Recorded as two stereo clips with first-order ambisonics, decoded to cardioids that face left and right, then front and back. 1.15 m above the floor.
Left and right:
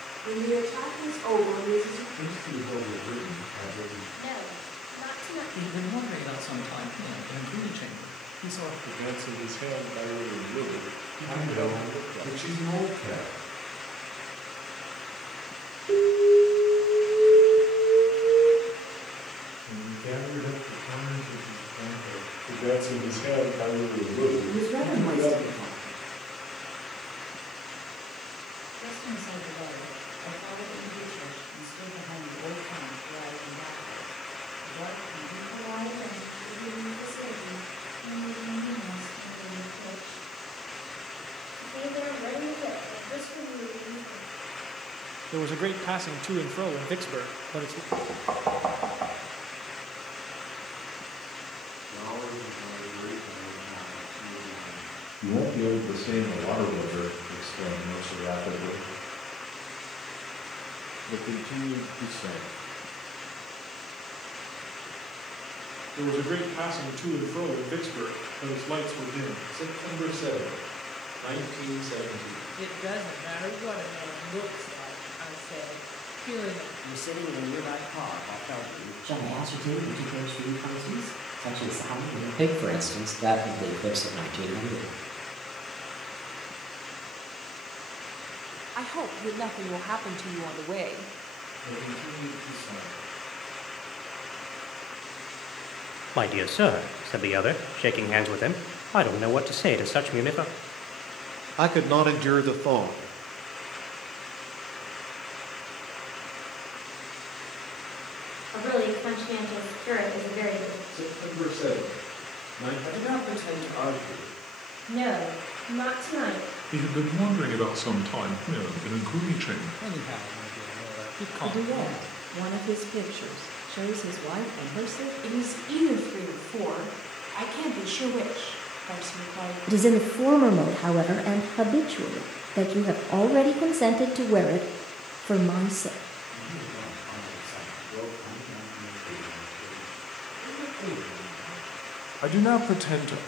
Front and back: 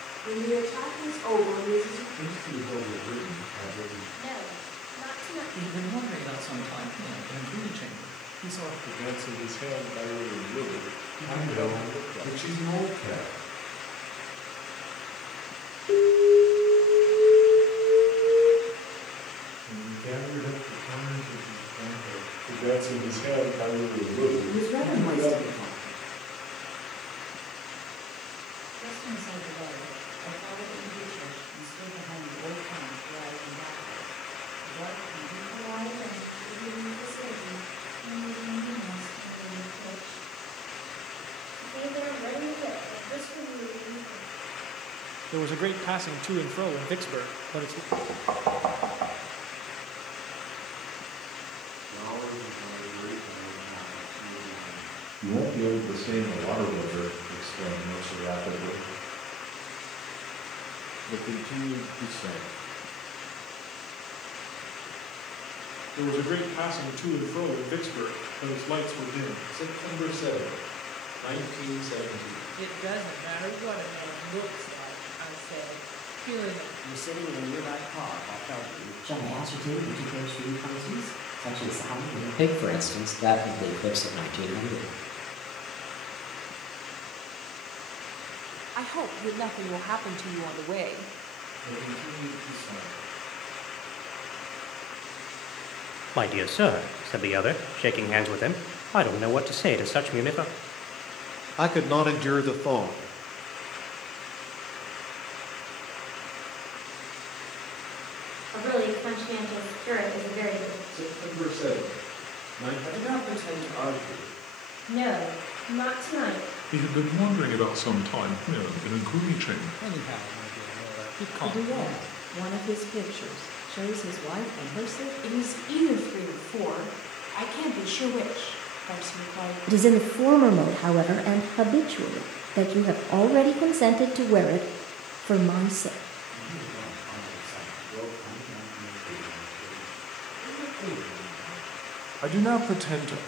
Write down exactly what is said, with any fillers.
When the attack is over, Missus Can you see the written? No, not tonight. He'd been wondering about some time in a computer chamber. He saw the guts of his head barely wood. I know, but she's an old cat. When he gathered up the corners of his blanket, the guts of his head barely wood. He was rather moist. Just inside the water, I followed into the church and stood behind the old font riding in backwards. The dark and deep light and the beauty of the city, and the luminous and the church. Today they're ready to get this for you. There was a great passing to and fro in Vicksburg, but it's... You won't be able to stay in the water river, exclaimed Mercer rapidly. The continued descent. There was a great passing to and fro in Vicksburg, but its lights were dim. September seventh, nineteen seventy. It doesn't matter what a man looks like, I said. Hearing it. You're sitting in a nearby car off Bellevue. Shall I ascertain particular street functions, such as sound and pick, for instance, that of the eclipse of nineteen hundred? I hope that nothing will happen to you on the way. My dear sir, said the other, shaking hands with him, I don't know what to say to such munifi... I could not endure the thought. A really conscientious curate is a very good... September seventh, I do not pretend to argue. No, not tonight. He had been wandering about some time here in a gloomy chamber. Anyhow, my dear Laura, he called. The duet, one of his pictures, shows his wife and herself. It is either three or four. I can't be sure which. Parson replied. It is in the former mode, however, and habitually, that you have already consented to wear it for my sake. I do not pretend to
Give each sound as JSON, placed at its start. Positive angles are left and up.
{"t": 0.2, "sound": "a woman speaking", "azimuth_deg": -110, "distance_m": 3.5}
{"t": 2.2, "sound": "a man speaking", "azimuth_deg": 85, "distance_m": 2.5}
{"t": 4.2, "sound": "a woman speaking", "azimuth_deg": 75, "distance_m": 1.9}
{"t": 5.5, "sound": "a man speaking", "azimuth_deg": 110, "distance_m": 1.8}
{"t": 8.8, "sound": "a man speaking", "azimuth_deg": -70, "distance_m": 1.4}
{"t": 11.3, "sound": "a man speaking", "azimuth_deg": -20, "distance_m": 3.0}
{"t": 15.9, "sound": "an alarm", "azimuth_deg": -35, "distance_m": 2.5}
{"t": 19.7, "sound": "a man speaking", "azimuth_deg": 115, "distance_m": 4.5}
{"t": 22.5, "sound": "a man speaking", "azimuth_deg": 135, "distance_m": 5.5}
{"t": 24.5, "sound": "a woman speaking", "azimuth_deg": -20, "distance_m": 1.7}
{"t": 28.8, "sound": "a woman speaking", "azimuth_deg": 125, "distance_m": 3.5}
{"t": 35.5, "sound": "a woman speaking", "azimuth_deg": 105, "distance_m": 4.0}
{"t": 41.5, "sound": "a woman speaking", "azimuth_deg": 160, "distance_m": 5.5}
{"t": 45.3, "sound": "a man speaking", "azimuth_deg": -150, "distance_m": 0.6}
{"t": 47.9, "sound": "knocking", "azimuth_deg": -160, "distance_m": 0.9}
{"t": 51.9, "sound": "a man speaking", "azimuth_deg": 165, "distance_m": 1.7}
{"t": 55.2, "sound": "a man speaking", "azimuth_deg": 125, "distance_m": 1.4}
{"t": 61.1, "sound": "a man speaking", "azimuth_deg": 50, "distance_m": 0.9}
{"t": 66.0, "sound": "a man speaking", "azimuth_deg": -15, "distance_m": 1.8}
{"t": 69.5, "sound": "a man speaking", "azimuth_deg": -45, "distance_m": 3.5}
{"t": 72.6, "sound": "a woman speaking", "azimuth_deg": 165, "distance_m": 0.9}
{"t": 76.8, "sound": "a man speaking", "azimuth_deg": 60, "distance_m": 1.5}
{"t": 79.0, "sound": "a woman speaking", "azimuth_deg": -85, "distance_m": 1.8}
{"t": 82.4, "sound": "a man speaking", "azimuth_deg": -20, "distance_m": 1.4}
{"t": 88.8, "sound": "a woman speaking", "azimuth_deg": -160, "distance_m": 0.6}
{"t": 91.6, "sound": "a man speaking", "azimuth_deg": 150, "distance_m": 4.0}
{"t": 96.2, "sound": "a man speaking", "azimuth_deg": 45, "distance_m": 0.5}
{"t": 101.6, "sound": "a man speaking", "azimuth_deg": -75, "distance_m": 0.7}
{"t": 108.5, "sound": "a woman speaking", "azimuth_deg": 145, "distance_m": 3.5}
{"t": 110.9, "sound": "a man speaking", "azimuth_deg": 140, "distance_m": 4.5}
{"t": 112.8, "sound": "a man speaking", "azimuth_deg": 110, "distance_m": 2.5}
{"t": 114.9, "sound": "a woman speaking", "azimuth_deg": -15, "distance_m": 1.7}
{"t": 116.7, "sound": "a man speaking", "azimuth_deg": -5, "distance_m": 1.1}
{"t": 119.8, "sound": "a man speaking", "azimuth_deg": 10, "distance_m": 0.9}
{"t": 121.4, "sound": "a woman speaking", "azimuth_deg": -75, "distance_m": 1.4}
{"t": 125.2, "sound": "a woman speaking", "azimuth_deg": -25, "distance_m": 1.8}
{"t": 129.7, "sound": "a woman speaking", "azimuth_deg": -170, "distance_m": 0.5}
{"t": 136.3, "sound": "a man speaking", "azimuth_deg": 125, "distance_m": 3.5}
{"t": 140.4, "sound": "a man speaking", "azimuth_deg": -115, "distance_m": 3.5}
{"t": 142.2, "sound": "a man speaking", "azimuth_deg": 110, "distance_m": 0.8}